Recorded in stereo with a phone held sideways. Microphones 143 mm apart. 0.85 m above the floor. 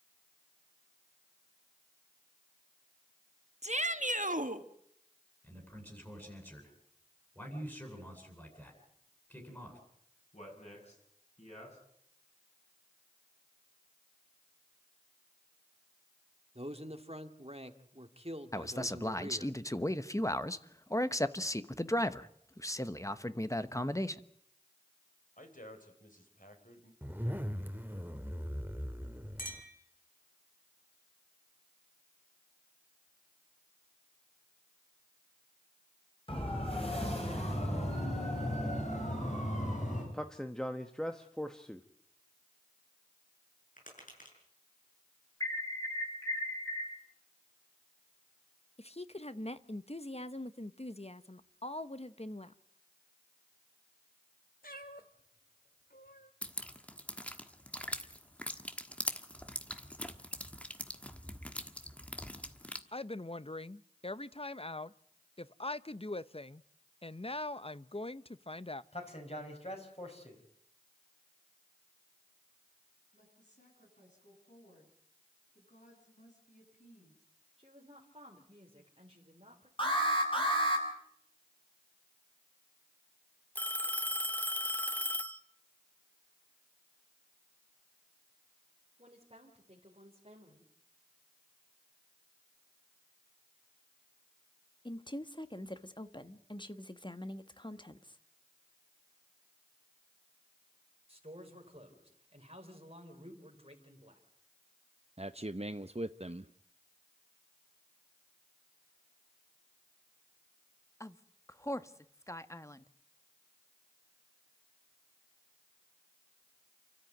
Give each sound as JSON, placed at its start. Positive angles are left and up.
{"t": 3.6, "sound": "a shout", "side_deg": -50, "distance_m": 1.3}
{"t": 5.4, "sound": "a man speaking", "side_deg": 15, "distance_m": 8.5}
{"t": 10.3, "sound": "a man speaking", "side_deg": 50, "distance_m": 8.5}
{"t": 16.6, "sound": "a man speaking", "side_deg": -45, "distance_m": 1.7}
{"t": 18.5, "sound": "a man speaking", "side_deg": 20, "distance_m": 1.0}
{"t": 25.4, "sound": "a man speaking", "side_deg": 70, "distance_m": 4.0}
{"t": 27.0, "sound": "a zipper", "side_deg": -15, "distance_m": 1.2}
{"t": 29.4, "sound": "a clink", "side_deg": 75, "distance_m": 4.5}
{"t": 36.3, "sound": "a siren", "side_deg": 40, "distance_m": 6.5}
{"t": 40.1, "sound": "a man speaking", "side_deg": 5, "distance_m": 1.0}
{"t": 43.8, "sound": "tapping", "side_deg": 65, "distance_m": 7.0}
{"t": 45.4, "sound": "an alarm", "side_deg": 25, "distance_m": 8.5}
{"t": 48.8, "sound": "a woman speaking", "side_deg": 45, "distance_m": 0.9}
{"t": 54.6, "sound": "a cat meowing", "side_deg": 80, "distance_m": 1.9}
{"t": 56.4, "sound": "dripping", "side_deg": 10, "distance_m": 1.4}
{"t": 62.9, "sound": "a woman speaking", "side_deg": 40, "distance_m": 0.5}
{"t": 68.9, "sound": "a man speaking", "side_deg": 45, "distance_m": 4.5}
{"t": 73.1, "sound": "a woman speaking", "side_deg": 60, "distance_m": 10.0}
{"t": 77.6, "sound": "a woman speaking", "side_deg": -40, "distance_m": 3.5}
{"t": 79.8, "sound": "an alarm", "side_deg": 35, "distance_m": 7.5}
{"t": 83.5, "sound": "a phone ringing", "side_deg": 10, "distance_m": 1.1}
{"t": 89.0, "sound": "a woman speaking", "side_deg": -45, "distance_m": 3.5}
{"t": 94.8, "sound": "a woman speaking", "side_deg": 35, "distance_m": 1.1}
{"t": 101.1, "sound": "a man speaking", "side_deg": -45, "distance_m": 4.5}
{"t": 105.2, "sound": "a man speaking", "side_deg": -45, "distance_m": 0.6}
{"t": 111.0, "sound": "a woman speaking", "side_deg": 20, "distance_m": 1.0}